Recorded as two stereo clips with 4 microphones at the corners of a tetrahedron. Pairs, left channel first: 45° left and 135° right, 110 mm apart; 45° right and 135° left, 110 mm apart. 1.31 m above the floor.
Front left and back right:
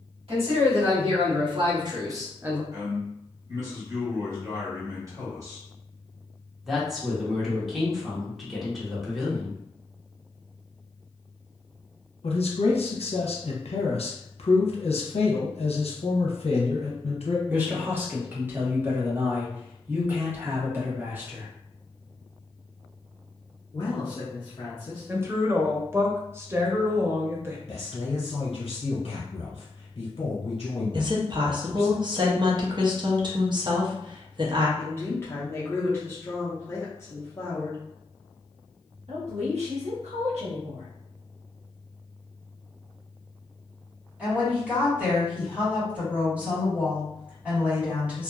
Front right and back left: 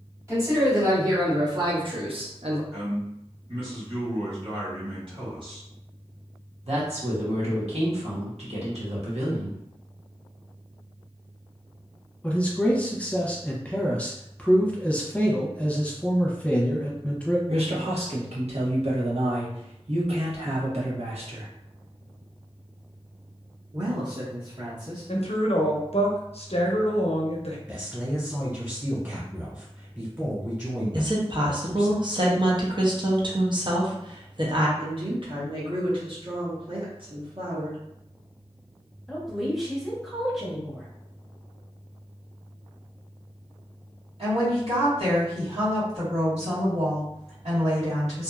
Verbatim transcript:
Consider that I'm here under a flag of truce, and... And Missus Gilroy's diary may tell us. That's where the murderer came from to get into the pavilion. But his great success at Paris proved as fatal as his former failure at Madrid. Mister Hoskett can tell you better than I. You can't have a better master. Well, said Miss Frances. And through it all, Buck staggered along at the... Best lay aside your steel cap, Ralph, before we join... Is it possible, said Monte Cristo to himself, that I... In due time, they grew into strong plants and flowered. I don't believe she's in college anymore. And when he got there, he hung up the robes on the wall and lay down to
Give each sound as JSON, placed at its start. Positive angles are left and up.
{"t": 0.3, "sound": "a man speaking", "azimuth_deg": -165, "distance_m": 1.8}
{"t": 2.7, "sound": "a man speaking", "azimuth_deg": 170, "distance_m": 1.7}
{"t": 6.7, "sound": "a woman speaking", "azimuth_deg": 135, "distance_m": 1.1}
{"t": 12.2, "sound": "a man speaking", "azimuth_deg": 35, "distance_m": 0.7}
{"t": 17.5, "sound": "a man speaking", "azimuth_deg": 155, "distance_m": 1.1}
{"t": 23.7, "sound": "a man speaking", "azimuth_deg": 90, "distance_m": 0.7}
{"t": 25.1, "sound": "a woman speaking", "azimuth_deg": -65, "distance_m": 0.7}
{"t": 27.7, "sound": "a man speaking", "azimuth_deg": 65, "distance_m": 1.4}
{"t": 30.9, "sound": "a woman speaking", "azimuth_deg": 180, "distance_m": 0.8}
{"t": 34.8, "sound": "a woman speaking", "azimuth_deg": 110, "distance_m": 0.7}
{"t": 39.1, "sound": "a woman speaking", "azimuth_deg": -135, "distance_m": 0.9}
{"t": 44.2, "sound": "a woman speaking", "azimuth_deg": 150, "distance_m": 1.7}